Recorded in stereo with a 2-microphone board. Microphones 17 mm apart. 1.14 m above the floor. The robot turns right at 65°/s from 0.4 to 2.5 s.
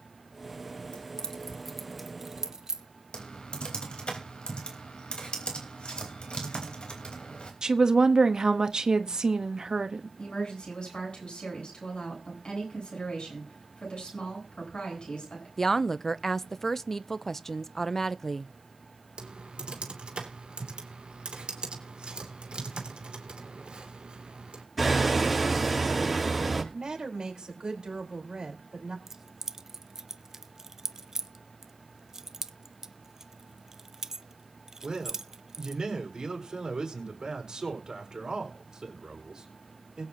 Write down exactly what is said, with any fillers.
She was wondering how much he had seen and heard. The emergency was far too serious to allow of any consideration for the small proprieties of it. The onlooker asked the first needful questions automatically. Madder makes a good durable red, but not... Well, you know, the old fellow isn't a bad sort after all, said Ruggles.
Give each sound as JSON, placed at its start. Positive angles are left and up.
{"t": 0.9, "sound": "keys jangling", "side_deg": 65, "distance_m": 1.7}
{"t": 3.1, "sound": "typing on a keyboard", "side_deg": 80, "distance_m": 4.0}
{"t": 7.6, "sound": "a woman speaking", "side_deg": -40, "distance_m": 1.2}
{"t": 10.2, "sound": "a woman speaking", "side_deg": 70, "distance_m": 9.5}
{"t": 15.6, "sound": "a woman speaking", "side_deg": 15, "distance_m": 0.6}
{"t": 19.2, "sound": "typing on a keyboard", "side_deg": -90, "distance_m": 2.5}
{"t": 24.8, "sound": "hammering", "side_deg": -5, "distance_m": 6.0}
{"t": 26.7, "sound": "a woman speaking", "side_deg": -55, "distance_m": 4.0}
{"t": 29.1, "sound": "keys jangling", "side_deg": -30, "distance_m": 0.6}
{"t": 34.8, "sound": "a man speaking", "side_deg": -50, "distance_m": 4.5}